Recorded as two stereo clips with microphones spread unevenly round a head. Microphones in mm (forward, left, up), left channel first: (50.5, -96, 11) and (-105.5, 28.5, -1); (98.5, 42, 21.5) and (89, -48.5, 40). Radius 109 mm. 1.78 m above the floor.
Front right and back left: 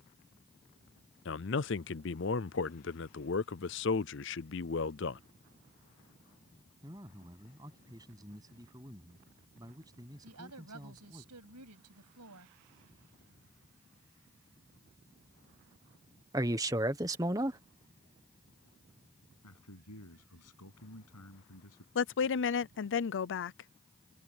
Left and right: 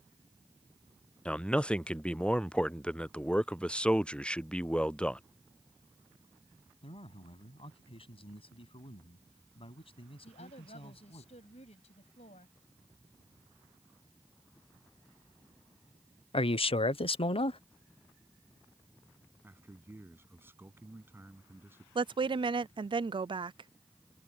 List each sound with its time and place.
1.2 s a man speaking: 5° left
6.8 s a man speaking: 65° left
10.2 s a woman speaking: 115° left
16.3 s a man speaking: 65° left
19.4 s a man speaking: 30° right
21.9 s a woman speaking: 65° right